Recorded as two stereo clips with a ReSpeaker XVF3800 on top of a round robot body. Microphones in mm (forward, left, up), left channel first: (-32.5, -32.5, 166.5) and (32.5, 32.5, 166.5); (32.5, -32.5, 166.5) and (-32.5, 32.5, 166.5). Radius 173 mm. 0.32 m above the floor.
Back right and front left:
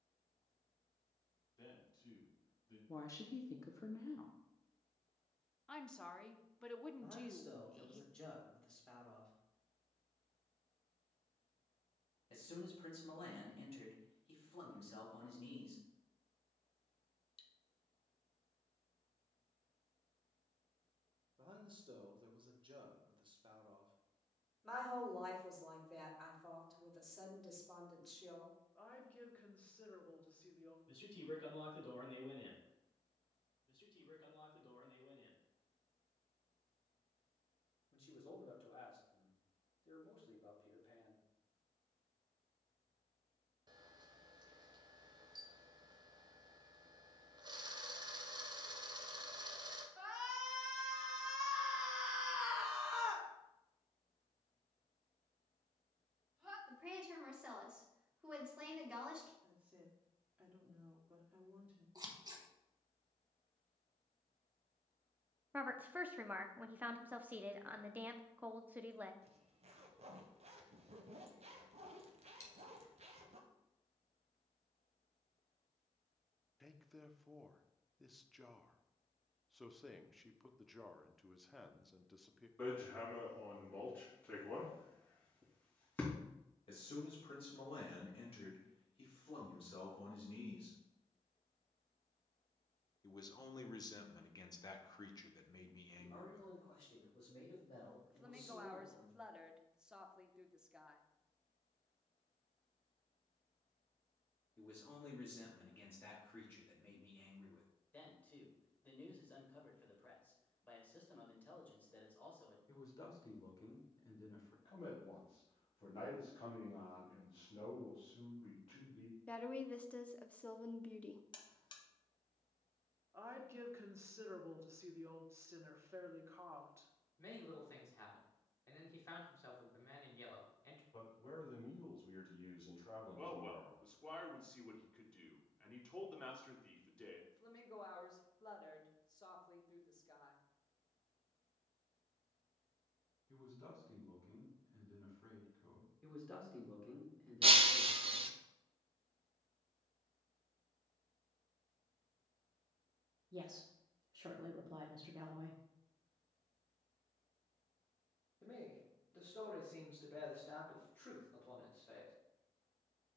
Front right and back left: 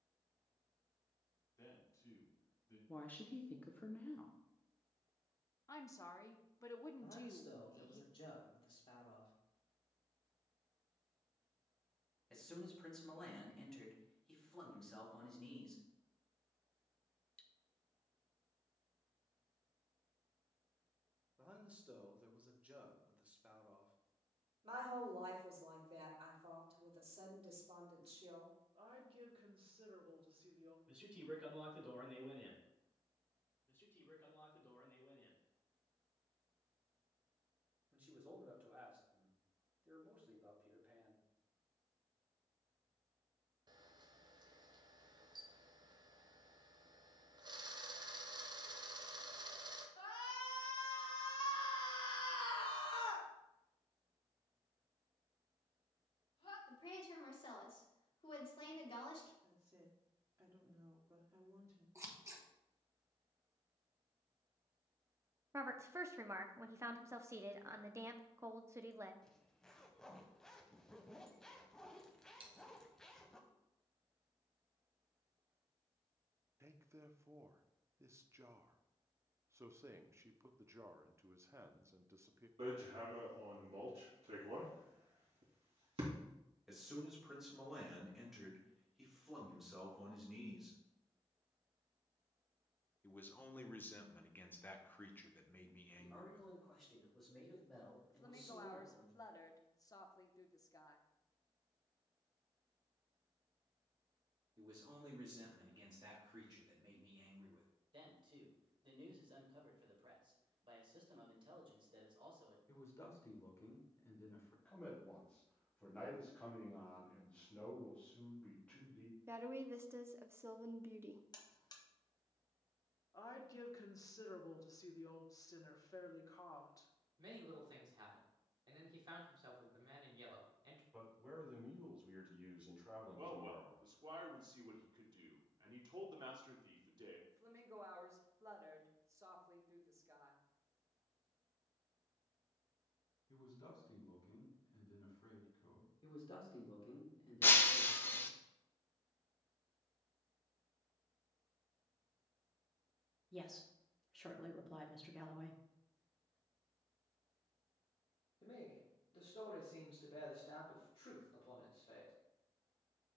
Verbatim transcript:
Why should he think of her now? I'm sorry, but it wouldn't Behind the do. stove, there was a He jug with the spout off. As soon as Prince Milan entered, he flung himself on his knees. Behind the stove, there was a jug with the spout off. My whole life was like that, I thought, with a sudden despondent chill. I'd give considerable to see the old... Mister Tebrick unlocked the door and they went in. Mister Tebrick unlocked the door and they went in. When she was old enough to ask them, they were mostly about Peter Pan. The praetor Marcellus, who had slain the Gaulish king. That's it. I don't know, but I want him. Robert's first remark when he found himself seated on the damp, cold, sooty ledge. Take therefore this jar. So saying, she put the jar into his hands and disappeared. Sledgehammer on mulch, take one. As soon as Prince Milan entered, he flung himself on his knees. It was only resentment against that creature that made me angry. The article in question was made of metal and flamingo hours fluttered softly through the sky. It was only resentment against that creature that made me angry with. Then, too, the news is uncovered for the press by a system of intelligence that is also... It was dusty looking and in a... Come at once, for night is coming on and snow will soon be too deep. Shadowy vistas of sylvan beauty. I'd give considerable to see the old sinner fairly caught. Many little things happened, and then he found himself with the man in yellow. Enter but where are the mules we are to use in traveling well, tomorrow? Well, the squire would see what he could do, and he told the master thief the day... Flamingo hours fluttered softly through the sky. It was dusty looking and in a frayed coat. It was dusty looking and in a frayed coat. Yes, shortly replied Mister Galloway. To me, the story seems to bear the stamp of truth upon its face.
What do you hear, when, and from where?
1.6 s a man speaking: 100° right, 3 m
2.9 s a woman speaking: 105° right, 1.0 m
5.7 s a woman speaking: 60° right, 1.0 m
7.0 s a man speaking: 55° right, 3 m
12.3 s a man speaking: 130° right, 3 m
17.4 s cutlery clinking: 120° right, 0.9 m
21.4 s a man speaking: 60° left, 1.4 m
24.6 s a woman speaking: 135° left, 3 m
28.8 s a woman speaking: 150° left, 1.9 m
30.9 s a man speaking: 145° right, 4 m
33.7 s a man speaking: 110° right, 2.5 m
37.9 s a man speaking: 150° right, 2.5 m
43.7 s a camera shutter: 90° left, 0.7 m
50.0 s a shout: 40° right, 3 m
56.7 s a woman speaking: 35° right, 2.5 m
59.4 s a woman speaking: 105° left, 1.7 m
62.0 s scissors: 80° left, 1.4 m
65.5 s a woman speaking: 100° left, 0.9 m
69.2 s a zipper: 40° left, 0.6 m
72.4 s a dropped coin: 165° left, 1.2 m
76.6 s a man speaking: 135° left, 0.9 m
82.6 s hammering: 155° left, 3 m
86.7 s a man speaking: 140° right, 2 m
93.0 s a man speaking: 110° right, 1.2 m
96.0 s a man speaking: 130° right, 2.5 m
98.1 s a woman speaking: 30° right, 1.1 m
104.6 s a man speaking: 165° left, 1.9 m
107.9 s a man speaking: 155° left, 3 m
112.7 s a man speaking: 95° right, 2.5 m
114.7 s a man speaking: 120° right, 2.5 m
119.3 s a woman speaking: 165° left, 0.9 m
121.3 s a buzzer: 95° right, 0.8 m
123.1 s a woman speaking: 5° right, 1.3 m
127.2 s a man speaking: 170° left, 2.5 m
130.9 s a man speaking: 150° right, 3.5 m
133.2 s a man speaking: 150° left, 2 m
137.3 s a woman speaking: 170° right, 1.6 m
143.3 s a man speaking: 80° right, 3.5 m
146.0 s a man speaking: 60° right, 2.5 m
147.4 s breaking glass: 25° left, 0.6 m
153.3 s a woman speaking: 45° left, 1.2 m
158.4 s a man speaking: 70° right, 2 m